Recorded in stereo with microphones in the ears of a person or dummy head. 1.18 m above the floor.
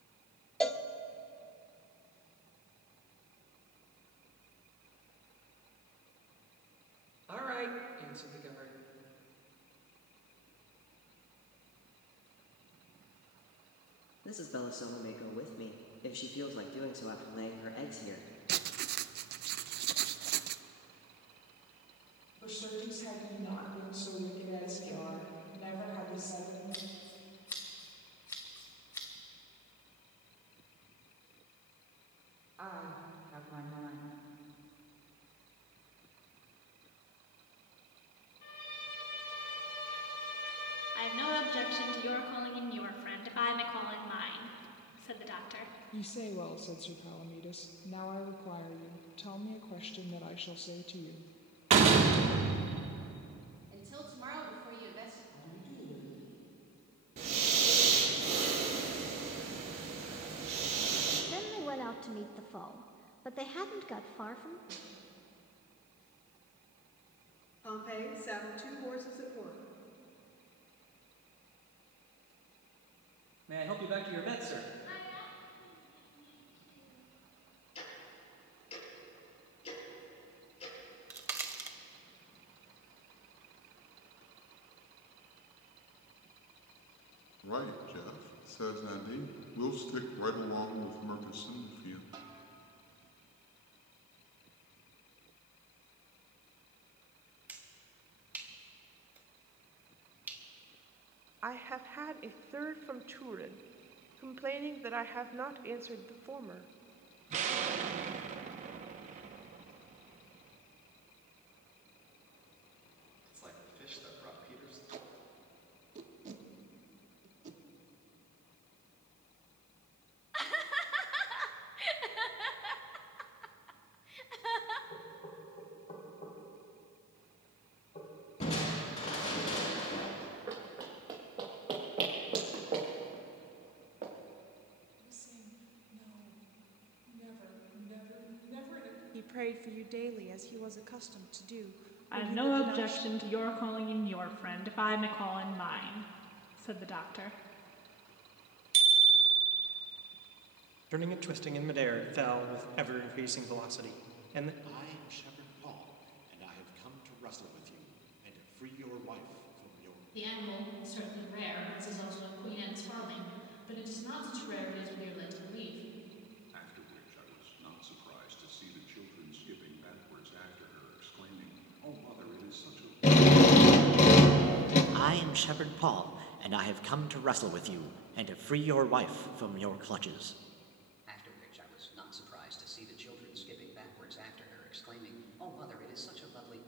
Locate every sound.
0.6 s a cowbell: centre (ahead or behind), 0.8 m
7.3 s a woman speaking: 15° right (ahead or behind), 4 m
14.2 s a man speaking: 55° left (ahead or behind), 0.8 m
18.5 s writing: 60° right (ahead or behind), 0.6 m
22.4 s a woman speaking: 25° left (ahead or behind), 3.5 m
26.7 s scissors: 15° left (ahead or behind), 1.3 m
32.6 s a woman speaking: 10° right (ahead or behind), 2 m
38.4 s a violin: 45° left (ahead or behind), 2 m
41.0 s a woman speaking: 60° left (ahead or behind), 1.8 m
45.9 s a woman speaking: 30° left (ahead or behind), 0.6 m
51.7 s a door slam: 35° right (ahead or behind), 1.5 m
53.7 s a woman speaking: 20° right (ahead or behind), 2.5 m
55.3 s a woman speaking: 40° left (ahead or behind), 3 m
57.2 s breathing: 45° right (ahead or behind), 5 m
61.3 s a woman speaking: 10° left (ahead or behind), 0.5 m
64.7 s a snare drum: 65° right (ahead or behind), 4 m
67.6 s a woman speaking: 5° left (ahead or behind), 3 m
73.5 s a man speaking: 70° right (ahead or behind), 1.4 m
74.8 s a child speaking: 55° left (ahead or behind), 2.5 m
77.8 s ticking: 30° left (ahead or behind), 6 m
80.8 s a crack: 15° right (ahead or behind), 1.3 m
87.4 s a man speaking: 75° left (ahead or behind), 1.2 m
92.1 s a snare drum: 30° right (ahead or behind), 2.5 m
97.5 s a finger snap: 15° right (ahead or behind), 1.9 m
101.4 s a woman speaking: 15° right (ahead or behind), 0.5 m
107.3 s an explosion: 45° right (ahead or behind), 1.0 m
113.2 s a man speaking: 10° right (ahead or behind), 7 m
114.9 s tape being pulled: 45° right (ahead or behind), 1.4 m
120.3 s laughter: 5° left (ahead or behind), 1.0 m
124.9 s knocking: 40° left (ahead or behind), 3.5 m
128.4 s crushing: 35° left (ahead or behind), 1.9 m
130.2 s running footsteps: 25° right (ahead or behind), 3.5 m; by 134.1 s 50° right (ahead or behind), 4.5 m
135.0 s a woman speaking: 40° right (ahead or behind), 5.5 m
139.1 s a woman speaking: 45° right (ahead or behind), 0.7 m
142.1 s a woman speaking: 10° left (ahead or behind), 0.6 m
148.7 s a bicycle bell: 65° right (ahead or behind), 3 m
150.9 s a man speaking: 65° right (ahead or behind), 1.1 m
154.6 s a man speaking: 55° right (ahead or behind), 1.9 m
160.1 s a woman speaking: 70° left (ahead or behind), 5 m
166.5 s a man speaking: 60° right (ahead or behind), 2.5 m
173.0 s a drill: 35° left (ahead or behind), 1.1 m
174.9 s a man speaking: 65° right (ahead or behind), 0.7 m
181.1 s a man speaking: 5° right (ahead or behind), 3.5 m